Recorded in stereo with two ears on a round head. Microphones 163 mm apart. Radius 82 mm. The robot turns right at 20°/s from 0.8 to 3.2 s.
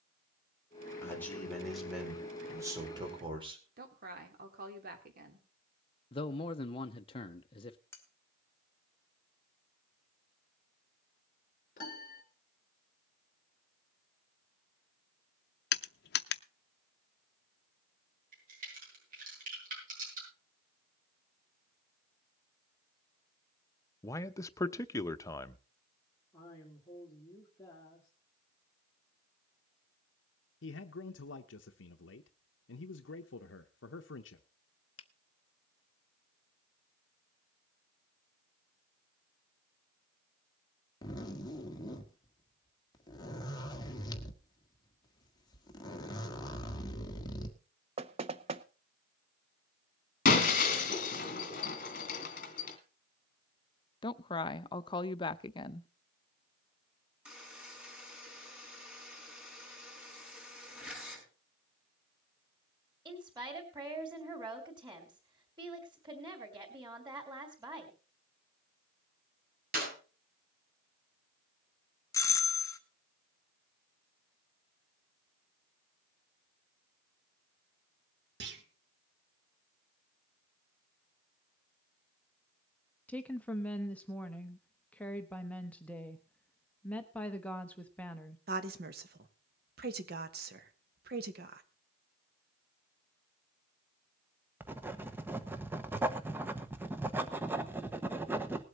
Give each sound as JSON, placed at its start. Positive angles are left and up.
{"t": 1.0, "sound": "a man speaking", "azimuth_deg": 165, "distance_m": 4.0}
{"t": 3.8, "sound": "a woman speaking", "side_deg": -55, "distance_m": 3.0}
{"t": 6.1, "sound": "a man speaking", "side_deg": 30, "distance_m": 0.5}
{"t": 7.9, "sound": "cutlery clinking", "side_deg": 15, "distance_m": 2.0}
{"t": 11.8, "sound": "a piano", "side_deg": 50, "distance_m": 2.5}
{"t": 15.7, "sound": "crushing", "side_deg": 60, "distance_m": 0.6}
{"t": 18.3, "sound": "a crack", "side_deg": -50, "distance_m": 7.0}
{"t": 24.0, "sound": "a man speaking", "side_deg": 15, "distance_m": 0.6}
{"t": 26.3, "sound": "a man speaking", "side_deg": 15, "distance_m": 3.0}
{"t": 30.6, "sound": "a man speaking", "side_deg": 75, "distance_m": 0.7}
{"t": 35.0, "sound": "a finger snap", "side_deg": 35, "distance_m": 0.9}
{"t": 41.0, "sound": "a zipper", "side_deg": 25, "distance_m": 1.6}
{"t": 48.0, "sound": "knocking", "side_deg": -35, "distance_m": 0.7}
{"t": 50.2, "sound": "breaking glass", "side_deg": 50, "distance_m": 2.0}
{"t": 54.0, "sound": "a woman speaking", "side_deg": 25, "distance_m": 0.5}
{"t": 57.2, "sound": "a buzzer", "side_deg": -5, "distance_m": 5.0}
{"t": 63.0, "sound": "a woman speaking", "side_deg": -25, "distance_m": 3.0}
{"t": 69.7, "sound": "a clap", "side_deg": -55, "distance_m": 8.0}
{"t": 72.1, "sound": "a doorbell", "side_deg": 20, "distance_m": 1.1}
{"t": 78.4, "sound": "a clunk", "side_deg": -60, "distance_m": 1.8}
{"t": 83.1, "sound": "a woman speaking", "side_deg": 10, "distance_m": 1.0}
{"t": 88.5, "sound": "a woman speaking", "side_deg": -60, "distance_m": 1.6}
{"t": 94.6, "sound": "writing", "side_deg": -10, "distance_m": 1.0}